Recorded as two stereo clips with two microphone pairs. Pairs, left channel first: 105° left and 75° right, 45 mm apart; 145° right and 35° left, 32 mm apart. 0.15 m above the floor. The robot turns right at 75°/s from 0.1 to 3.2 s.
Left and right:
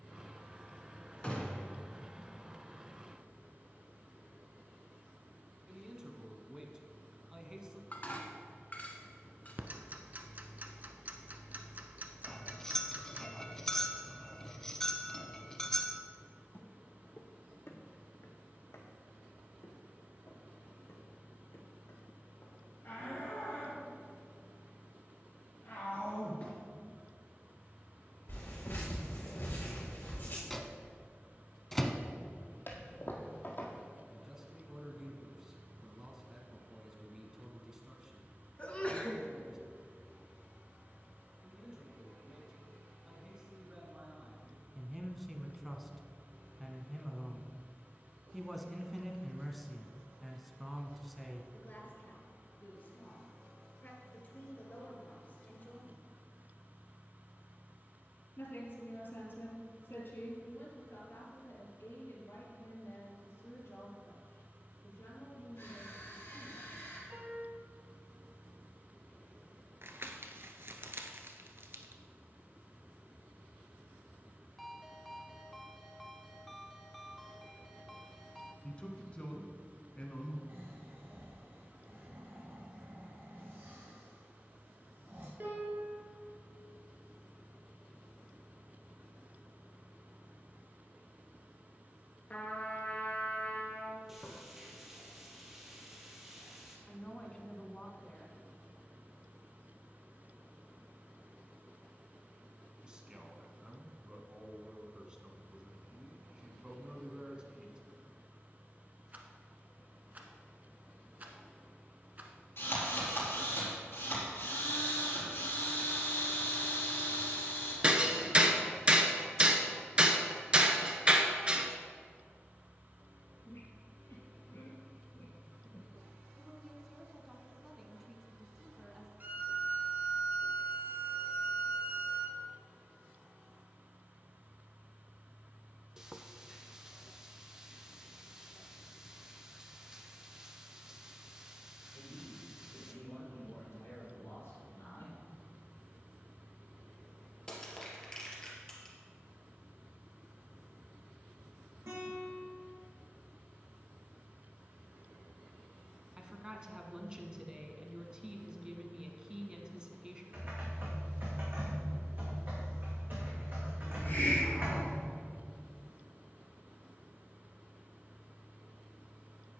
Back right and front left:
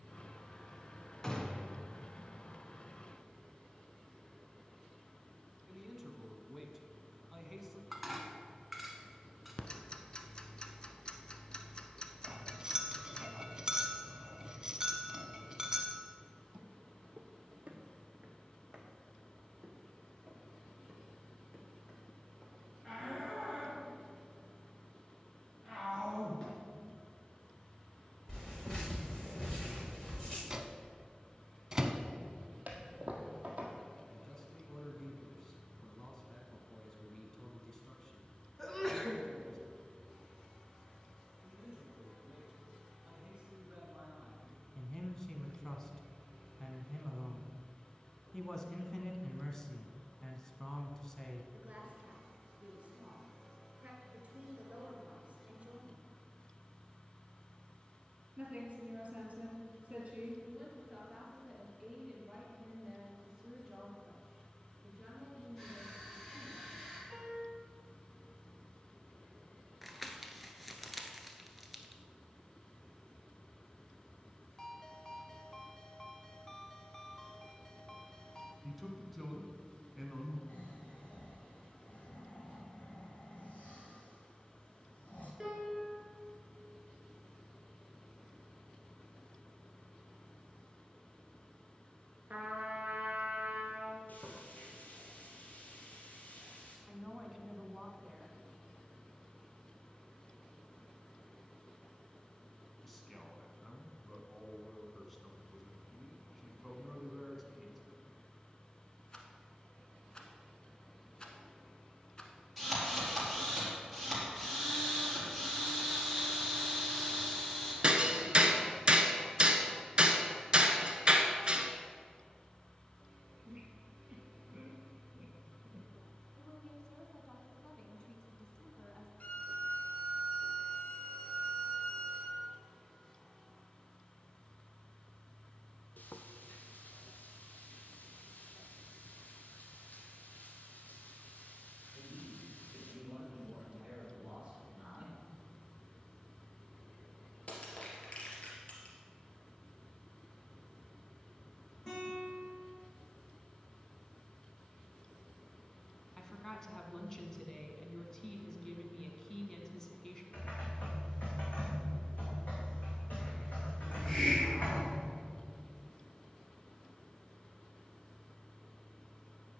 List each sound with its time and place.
1.2 s a gunshot: 155° left, 1.6 m; by 1.6 s 175° right, 1.6 m
5.7 s a man speaking: 45° right, 1.0 m
7.9 s dishes clattering: 120° left, 1.2 m
9.6 s ticking: 105° right, 0.7 m
12.2 s cutlery clinking: 45° left, 0.9 m
16.5 s footsteps: 60° left, 2 m; by 23.7 s 140° left, 4 m
22.8 s a shout: 135° left, 3 m
26.4 s a snare drum: 160° left, 2.5 m
28.3 s tearing paper: 140° left, 4.5 m
30.5 s a microwave: 35° left, 0.8 m
32.7 s a toilet flushing: 70° left, 1.7 m
34.1 s a man speaking: 120° right, 1.2 m
38.6 s a sneeze: 145° left, 1.6 m
41.4 s a man speaking: 10° right, 2.5 m
44.8 s a man speaking: 160° right, 1.1 m
51.5 s a woman speaking: 65° left, 2.5 m
58.4 s a woman speaking: 75° left, 3 m
60.5 s a woman speaking: 115° left, 3 m
65.6 s crushing: 130° left, 4 m
67.1 s a piano: 30° right, 2.5 m
69.8 s crumpling: 55° right, 0.9 m
74.6 s a ringtone: 165° right, 0.8 m
78.6 s a man speaking: 130° left, 1.3 m
80.5 s snoring: 110° right, 2 m
85.4 s a piano: 40° right, 3.5 m
92.3 s a trumpet: 55° left, 1.4 m
94.1 s frying: 155° right, 2 m
96.9 s a woman speaking: 115° left, 1.1 m
102.8 s a man speaking: 65° right, 1.3 m
109.1 s a rattle: 100° right, 1.2 m
112.6 s a drill: 130° left, 4 m
117.8 s hammering: 15° right, 0.9 m
123.5 s a squeak: 85° left, 1.9 m
126.4 s a woman speaking: 145° right, 1.3 m
129.2 s a violin: 120° right, 0.7 m
136.0 s frying: 150° right, 1.0 m
141.9 s a man speaking: 95° left, 4 m
147.5 s crushing: straight behind, 2.5 m
151.9 s a guitar: 75° right, 4.5 m
156.2 s a woman speaking: 105° right, 1.2 m
160.3 s typing on a keyboard: 115° right, 3 m
163.8 s a hiss: 140° left, 4.5 m